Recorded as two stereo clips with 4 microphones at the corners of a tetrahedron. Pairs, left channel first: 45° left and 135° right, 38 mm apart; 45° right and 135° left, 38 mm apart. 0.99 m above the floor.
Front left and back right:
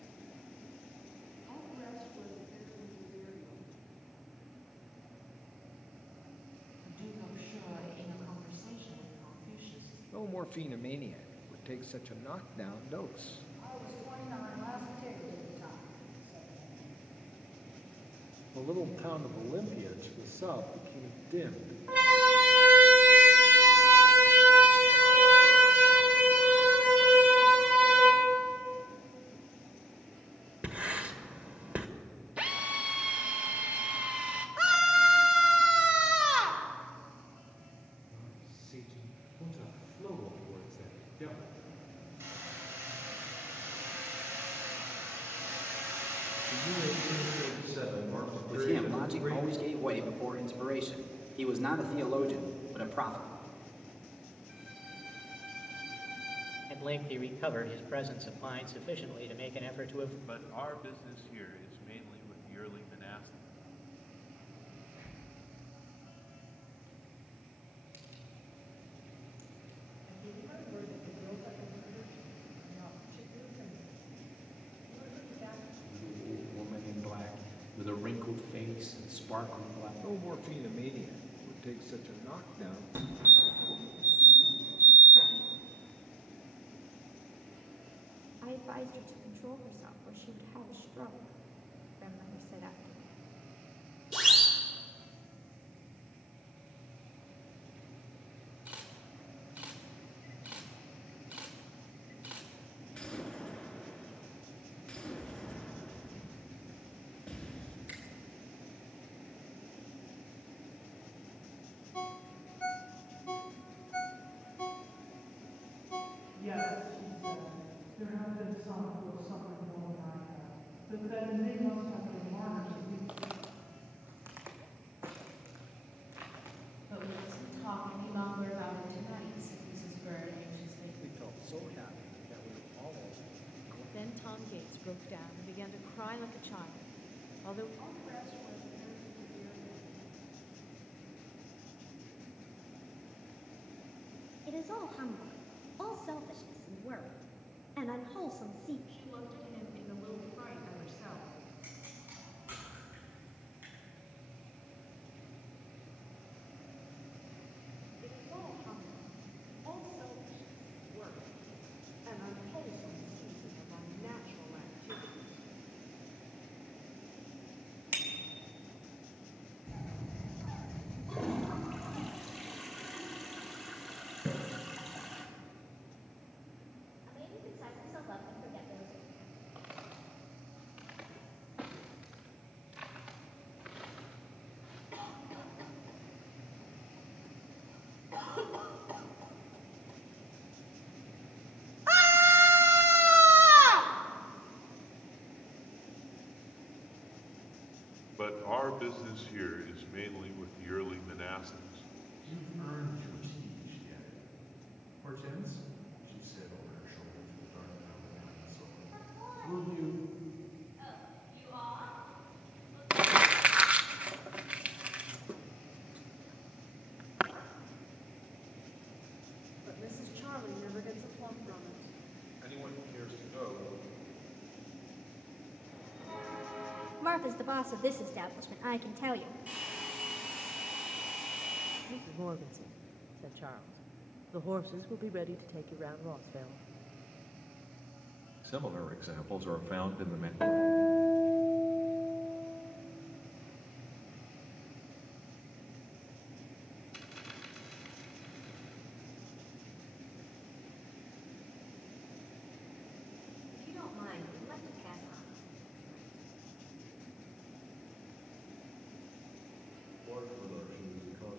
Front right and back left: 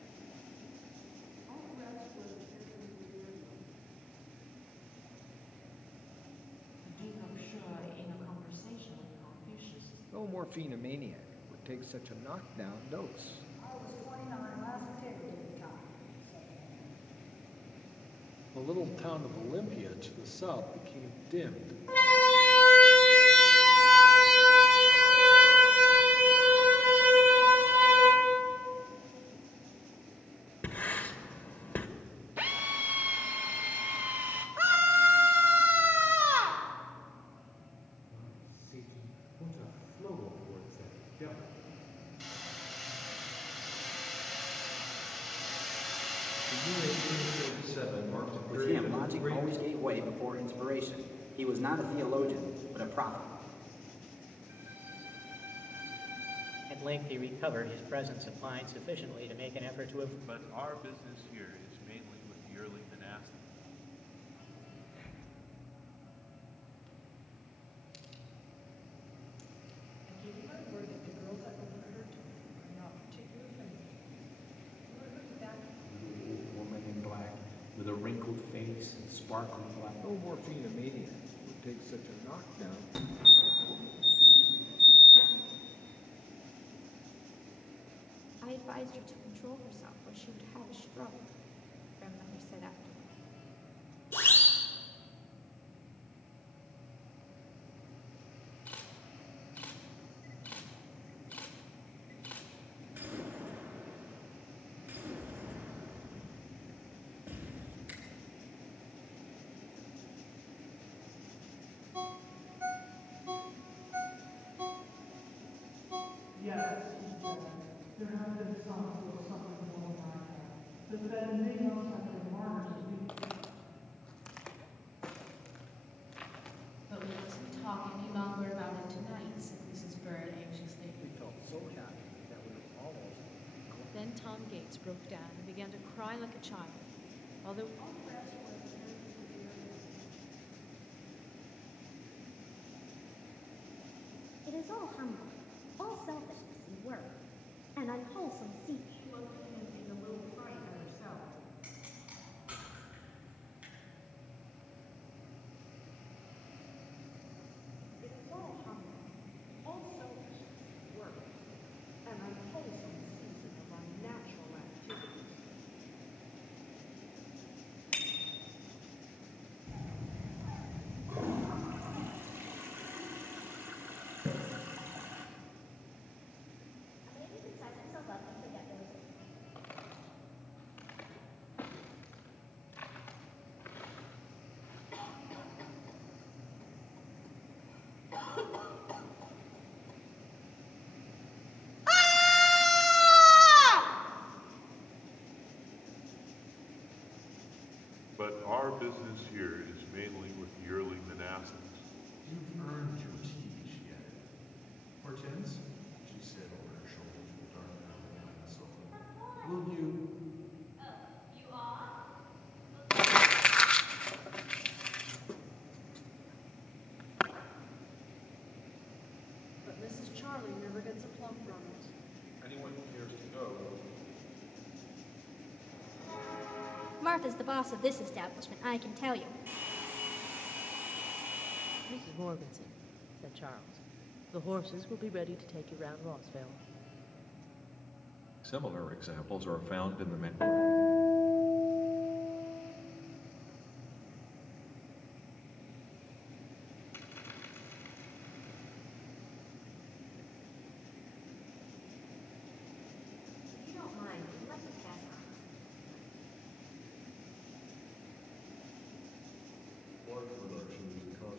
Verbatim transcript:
How west was Terry? Duke of Shua in a conversation with Confucius. No morphine maniac would take such a knockdown dose. I was twenty-nine last pig time, said Henry. The little town of Olympia to the south became dimmed. With him, logic always gave way before inspiration. He was not a theologian, but a prophet. At length he recovered, his present supplying sufficiently to make an effort to have... But our business here is mainly with the early monastic. I gave you my word that the girls that were murdered are not particularly feminine. You want to hurt me back? Little old woman in black, with a wrinkled face and sparkling black. No morphine maniac would take such a knockdown. I advised her to control herself or she would have a stroke, grandmother said afterward. Yes, she said, there have been some who have suffered more than I have, but then they must have been martyrs of weakness. But we mustn't talk any longer about it tonight, said Missus Bird anxiously. We felt so happy that we were almost neglected. Then Tom Gates broke down and began to cry like a child. Although all the rest were apparently delirium. It is all humbug, all selfishness and work, and unwholesome seek. She looked at him in a little fright at herself. It is all humbug, all selfishness and work, and unwholesome season of unnatural activities. Up and forget those. But our business here is mainly with the early monastics. You've earned your tea, she added. Hortense, she said over her shoulder to the dark girl behind the sofa. Will you... Oh, you are? Okay. But Missus Charlie never gets a plum from it. Anyone who cares to go will... Martha's the boss of this establishment, I can tell you. Missus Morganson, said Charles, the horses will be ready to take you round Rossville. Similar examples are found in the menu. If you don't mind, we'd like to pass on something. Large production is a cost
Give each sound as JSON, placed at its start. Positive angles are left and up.
{"t": 1.5, "sound": "a woman speaking", "azimuth_deg": 120, "distance_m": 2.5}
{"t": 6.8, "sound": "a woman speaking", "azimuth_deg": -90, "distance_m": 6.0}
{"t": 10.1, "sound": "a man speaking", "azimuth_deg": 95, "distance_m": 0.6}
{"t": 13.6, "sound": "a woman speaking", "azimuth_deg": -85, "distance_m": 6.5}
{"t": 18.5, "sound": "a man speaking", "azimuth_deg": -130, "distance_m": 1.7}
{"t": 21.9, "sound": "a siren", "azimuth_deg": -85, "distance_m": 3.5}
{"t": 30.6, "sound": "writing", "azimuth_deg": -85, "distance_m": 1.5}
{"t": 32.4, "sound": "a drill", "azimuth_deg": 165, "distance_m": 1.9}
{"t": 34.6, "sound": "a scream", "azimuth_deg": 155, "distance_m": 3.0}
{"t": 38.1, "sound": "a man speaking", "azimuth_deg": -30, "distance_m": 3.0}
{"t": 42.2, "sound": "hammering", "azimuth_deg": -135, "distance_m": 4.0}
{"t": 46.5, "sound": "a man speaking", "azimuth_deg": -105, "distance_m": 8.5}
{"t": 48.5, "sound": "a man speaking", "azimuth_deg": 150, "distance_m": 2.5}
{"t": 54.5, "sound": "a violin", "azimuth_deg": 150, "distance_m": 5.5}
{"t": 56.7, "sound": "a man speaking", "azimuth_deg": 105, "distance_m": 1.2}
{"t": 60.3, "sound": "a man speaking", "azimuth_deg": 90, "distance_m": 1.2}
{"t": 64.7, "sound": "a crack", "azimuth_deg": -125, "distance_m": 3.5}
{"t": 70.1, "sound": "a woman speaking", "azimuth_deg": -130, "distance_m": 4.5}
{"t": 75.8, "sound": "a man speaking", "azimuth_deg": -70, "distance_m": 3.0}
{"t": 80.0, "sound": "a man speaking", "azimuth_deg": -75, "distance_m": 1.3}
{"t": 83.0, "sound": "a fire alarm", "azimuth_deg": -140, "distance_m": 3.5}
{"t": 88.4, "sound": "a woman speaking", "azimuth_deg": -125, "distance_m": 1.5}
{"t": 94.1, "sound": "a siren", "azimuth_deg": -60, "distance_m": 4.5}
{"t": 98.7, "sound": "a camera shutter", "azimuth_deg": -85, "distance_m": 3.0}
{"t": 102.9, "sound": "an explosion", "azimuth_deg": 110, "distance_m": 2.5}
{"t": 107.9, "sound": "a finger snap", "azimuth_deg": 175, "distance_m": 4.5}
{"t": 111.9, "sound": "a ringtone", "azimuth_deg": 100, "distance_m": 0.9}
{"t": 116.4, "sound": "a woman speaking", "azimuth_deg": 175, "distance_m": 8.0}
{"t": 123.1, "sound": "footsteps", "azimuth_deg": -90, "distance_m": 1.5}
{"t": 126.9, "sound": "a woman speaking", "azimuth_deg": -135, "distance_m": 6.5}
{"t": 131.0, "sound": "a man speaking", "azimuth_deg": -75, "distance_m": 2.0}
{"t": 133.9, "sound": "a woman speaking", "azimuth_deg": 45, "distance_m": 0.8}
{"t": 137.8, "sound": "a woman speaking", "azimuth_deg": -75, "distance_m": 5.5}
{"t": 144.5, "sound": "a woman speaking", "azimuth_deg": -35, "distance_m": 1.1}
{"t": 148.9, "sound": "a woman speaking", "azimuth_deg": -45, "distance_m": 5.0}
{"t": 151.6, "sound": "a pop", "azimuth_deg": -170, "distance_m": 9.5}
{"t": 158.0, "sound": "a woman speaking", "azimuth_deg": -90, "distance_m": 4.5}
{"t": 164.9, "sound": "a piano", "azimuth_deg": -125, "distance_m": 9.0}
{"t": 167.9, "sound": "a bicycle bell", "azimuth_deg": -100, "distance_m": 2.5}
{"t": 169.7, "sound": "a bird", "azimuth_deg": 120, "distance_m": 3.0}
{"t": 171.1, "sound": "a toilet flushing", "azimuth_deg": 140, "distance_m": 5.0}
{"t": 174.2, "sound": "a splash", "azimuth_deg": 130, "distance_m": 6.0}
{"t": 177.1, "sound": "a woman speaking", "azimuth_deg": -95, "distance_m": 3.5}
{"t": 179.6, "sound": "footsteps", "azimuth_deg": -85, "distance_m": 7.5}
{"t": 184.9, "sound": "a cough", "azimuth_deg": -90, "distance_m": 3.0}
{"t": 191.9, "sound": "a scream", "azimuth_deg": -130, "distance_m": 1.5}
{"t": 198.2, "sound": "a man speaking", "azimuth_deg": 120, "distance_m": 1.4}
{"t": 202.3, "sound": "a man speaking", "azimuth_deg": -120, "distance_m": 7.0}
{"t": 208.9, "sound": "laughter", "azimuth_deg": -170, "distance_m": 9.0}
{"t": 212.9, "sound": "crumpling", "azimuth_deg": -90, "distance_m": 1.0}
{"t": 219.7, "sound": "a woman speaking", "azimuth_deg": -105, "distance_m": 2.5}
{"t": 222.4, "sound": "a man speaking", "azimuth_deg": -85, "distance_m": 4.5}
{"t": 225.7, "sound": "a bell", "azimuth_deg": -80, "distance_m": 5.0}
{"t": 227.0, "sound": "a woman speaking", "azimuth_deg": -145, "distance_m": 1.2}
{"t": 229.5, "sound": "a hair dryer", "azimuth_deg": 165, "distance_m": 7.5}
{"t": 231.9, "sound": "a woman speaking", "azimuth_deg": -155, "distance_m": 0.6}
{"t": 238.4, "sound": "a man speaking", "azimuth_deg": -100, "distance_m": 1.4}
{"t": 240.4, "sound": "a guitar", "azimuth_deg": -40, "distance_m": 2.0}
{"t": 246.9, "sound": "a dropped coin", "azimuth_deg": -50, "distance_m": 3.0}
{"t": 253.5, "sound": "a woman speaking", "azimuth_deg": -75, "distance_m": 3.5}
{"t": 260.1, "sound": "a man speaking", "azimuth_deg": -130, "distance_m": 3.0}